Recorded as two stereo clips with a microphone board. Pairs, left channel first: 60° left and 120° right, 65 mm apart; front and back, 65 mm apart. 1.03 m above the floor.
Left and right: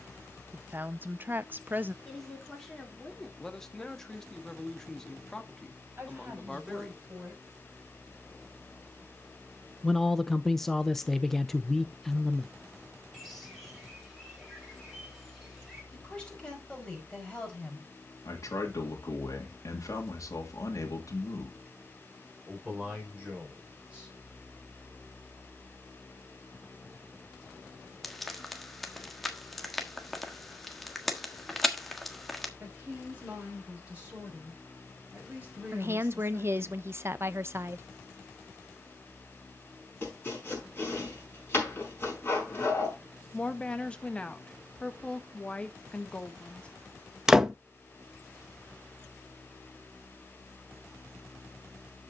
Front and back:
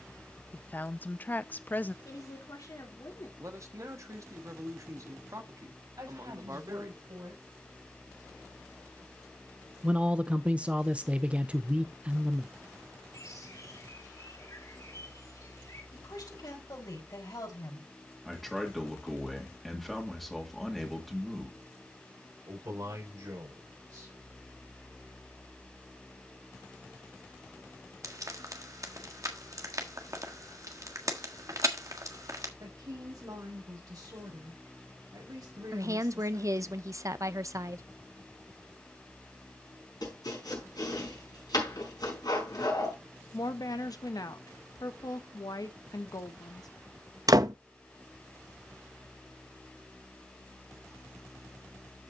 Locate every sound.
0.5 s a woman speaking: 60° right, 0.6 m
2.0 s a woman speaking: 25° right, 3 m
3.4 s a man speaking: 140° left, 1.5 m
6.0 s a woman speaking: 175° right, 6.5 m
9.8 s a man speaking: 140° left, 0.6 m
13.1 s a bird: 30° right, 4.5 m
15.9 s a woman speaking: 15° right, 5 m
18.2 s a man speaking: 90° left, 2 m
22.5 s a man speaking: 165° left, 5 m
28.0 s frying: 145° left, 1.5 m
32.6 s a woman speaking: 170° left, 6 m
35.7 s a woman speaking: 160° right, 0.7 m
40.0 s chopping: 5° left, 5 m
43.3 s a woman speaking: 10° right, 1.0 m
47.3 s a door slam: 160° left, 0.7 m